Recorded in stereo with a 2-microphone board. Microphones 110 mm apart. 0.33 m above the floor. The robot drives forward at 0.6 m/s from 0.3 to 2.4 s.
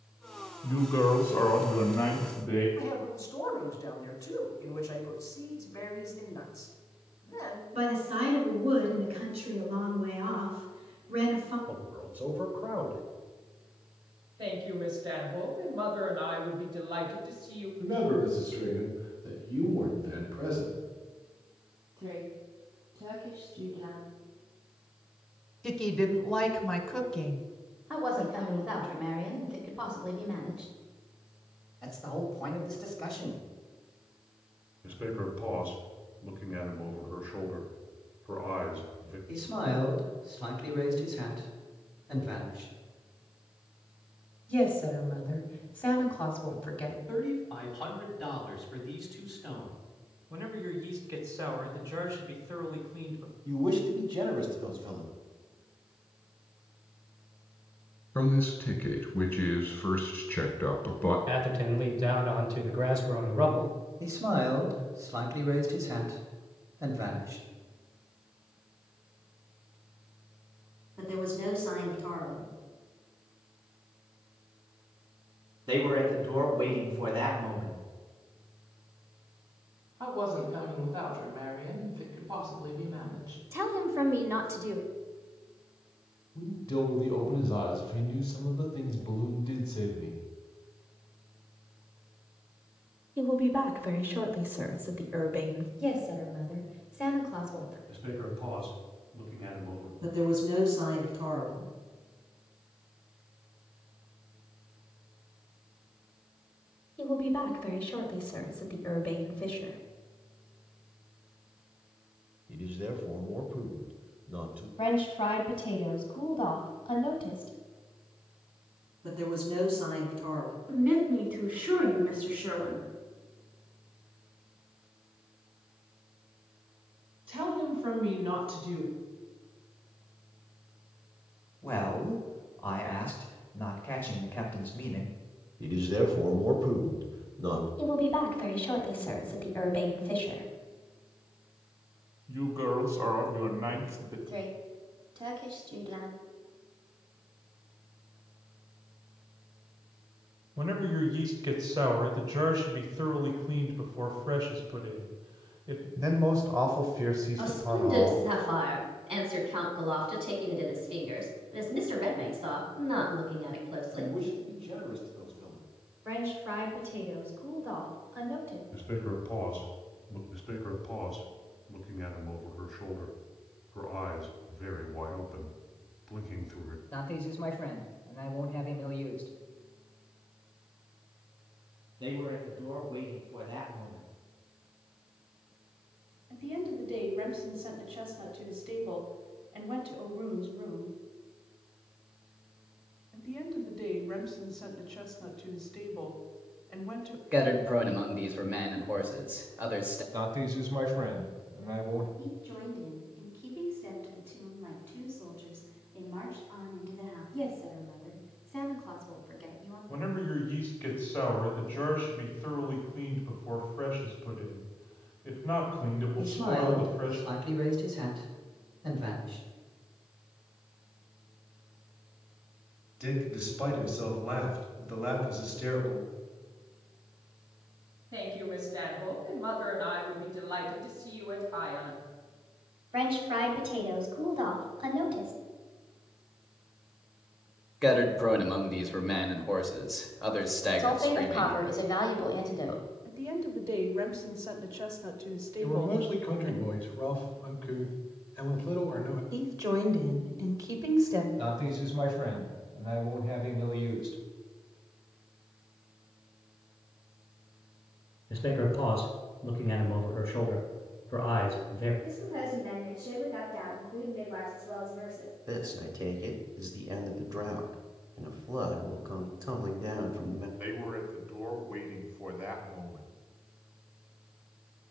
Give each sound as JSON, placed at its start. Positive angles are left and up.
{"t": 0.6, "sound": "a woman speaking", "side_deg": 25, "distance_m": 0.9}
{"t": 2.8, "sound": "a man speaking", "side_deg": 30, "distance_m": 1.3}
{"t": 7.7, "sound": "a woman speaking", "side_deg": -70, "distance_m": 3.0}
{"t": 11.7, "sound": "a man speaking", "side_deg": -15, "distance_m": 1.2}
{"t": 14.4, "sound": "a woman speaking", "side_deg": -45, "distance_m": 1.7}
{"t": 17.8, "sound": "a man speaking", "side_deg": -35, "distance_m": 2.0}
{"t": 22.0, "sound": "a woman speaking", "side_deg": -45, "distance_m": 2.5}
{"t": 25.6, "sound": "a woman speaking", "side_deg": 5, "distance_m": 0.8}
{"t": 27.9, "sound": "a woman speaking", "side_deg": -10, "distance_m": 1.0}
{"t": 31.8, "sound": "a man speaking", "side_deg": 5, "distance_m": 1.2}
{"t": 34.8, "sound": "a man speaking", "side_deg": -15, "distance_m": 1.2}
{"t": 39.3, "sound": "a man speaking", "side_deg": -5, "distance_m": 2.0}
{"t": 44.5, "sound": "a woman speaking", "side_deg": 15, "distance_m": 1.6}
{"t": 47.1, "sound": "a man speaking", "side_deg": 0, "distance_m": 1.9}
{"t": 50.3, "sound": "a man speaking", "side_deg": -30, "distance_m": 1.4}
{"t": 53.5, "sound": "a man speaking", "side_deg": -45, "distance_m": 1.2}
{"t": 58.1, "sound": "a man speaking", "side_deg": 15, "distance_m": 1.0}
{"t": 61.3, "sound": "a man speaking", "side_deg": -35, "distance_m": 1.3}
{"t": 64.0, "sound": "a man speaking", "side_deg": -30, "distance_m": 1.3}
{"t": 71.0, "sound": "a woman speaking", "side_deg": -15, "distance_m": 3.0}
{"t": 75.7, "sound": "a man speaking", "side_deg": -45, "distance_m": 2.0}
{"t": 80.0, "sound": "a woman speaking", "side_deg": -40, "distance_m": 2.5}
{"t": 83.5, "sound": "a woman speaking", "side_deg": -25, "distance_m": 0.9}
{"t": 86.3, "sound": "a man speaking", "side_deg": 30, "distance_m": 1.3}
{"t": 93.2, "sound": "a woman speaking", "side_deg": -20, "distance_m": 0.8}
{"t": 95.8, "sound": "a woman speaking", "side_deg": -5, "distance_m": 1.3}
{"t": 97.9, "sound": "a man speaking", "side_deg": -50, "distance_m": 2.5}
{"t": 100.0, "sound": "a woman speaking", "side_deg": -50, "distance_m": 2.5}
{"t": 107.0, "sound": "a woman speaking", "side_deg": 15, "distance_m": 1.0}
{"t": 112.5, "sound": "a man speaking", "side_deg": -15, "distance_m": 0.8}
{"t": 114.8, "sound": "a woman speaking", "side_deg": 45, "distance_m": 1.4}
{"t": 119.0, "sound": "a woman speaking", "side_deg": -55, "distance_m": 2.0}
{"t": 120.7, "sound": "a woman speaking", "side_deg": -10, "distance_m": 2.5}
{"t": 127.3, "sound": "a woman speaking", "side_deg": -60, "distance_m": 2.5}
{"t": 131.6, "sound": "a man speaking", "side_deg": 20, "distance_m": 1.2}
{"t": 135.6, "sound": "a man speaking", "side_deg": -40, "distance_m": 1.1}
{"t": 137.8, "sound": "a woman speaking", "side_deg": 15, "distance_m": 1.6}
{"t": 142.3, "sound": "a woman speaking", "side_deg": -30, "distance_m": 1.1}
{"t": 144.3, "sound": "a woman speaking", "side_deg": -45, "distance_m": 1.5}
{"t": 150.6, "sound": "a man speaking", "side_deg": -35, "distance_m": 1.0}
{"t": 156.0, "sound": "a man speaking", "side_deg": -35, "distance_m": 1.0}
{"t": 157.4, "sound": "a woman speaking", "side_deg": -60, "distance_m": 2.5}
{"t": 163.9, "sound": "a man speaking", "side_deg": -60, "distance_m": 2.5}
{"t": 166.1, "sound": "a woman speaking", "side_deg": -20, "distance_m": 1.5}
{"t": 168.7, "sound": "a man speaking", "side_deg": 20, "distance_m": 1.3}
{"t": 170.3, "sound": "a man speaking", "side_deg": 0, "distance_m": 1.6}
{"t": 176.9, "sound": "a man speaking", "side_deg": 15, "distance_m": 0.9}
{"t": 182.0, "sound": "a man speaking", "side_deg": -50, "distance_m": 3.5}
{"t": 186.3, "sound": "a woman speaking", "side_deg": -55, "distance_m": 1.8}
{"t": 193.1, "sound": "a woman speaking", "side_deg": 5, "distance_m": 1.4}
{"t": 197.3, "sound": "a man speaking", "side_deg": -15, "distance_m": 0.9}
{"t": 200.1, "sound": "a man speaking", "side_deg": -35, "distance_m": 1.0}
{"t": 202.2, "sound": "a woman speaking", "side_deg": -20, "distance_m": 3.0}
{"t": 207.3, "sound": "a woman speaking", "side_deg": 5, "distance_m": 2.0}
{"t": 209.9, "sound": "a man speaking", "side_deg": 20, "distance_m": 1.4}
{"t": 216.2, "sound": "a man speaking", "side_deg": -50, "distance_m": 2.0}
{"t": 223.0, "sound": "a man speaking", "side_deg": -10, "distance_m": 1.9}
{"t": 228.1, "sound": "a woman speaking", "side_deg": -35, "distance_m": 2.5}
{"t": 232.9, "sound": "a woman speaking", "side_deg": -55, "distance_m": 1.7}
{"t": 237.8, "sound": "a man speaking", "side_deg": 0, "distance_m": 0.9}
{"t": 240.8, "sound": "a woman speaking", "side_deg": 35, "distance_m": 1.1}
{"t": 243.1, "sound": "a woman speaking", "side_deg": -30, "distance_m": 0.9}
{"t": 245.6, "sound": "a man speaking", "side_deg": 15, "distance_m": 1.2}
{"t": 249.3, "sound": "a woman speaking", "side_deg": -30, "distance_m": 1.0}
{"t": 251.4, "sound": "a man speaking", "side_deg": -45, "distance_m": 2.0}
{"t": 258.3, "sound": "a man speaking", "side_deg": 25, "distance_m": 1.3}
{"t": 262.0, "sound": "a woman speaking", "side_deg": -45, "distance_m": 2.5}
{"t": 265.5, "sound": "a man speaking", "side_deg": -35, "distance_m": 1.1}
{"t": 270.6, "sound": "a man speaking", "side_deg": -15, "distance_m": 1.0}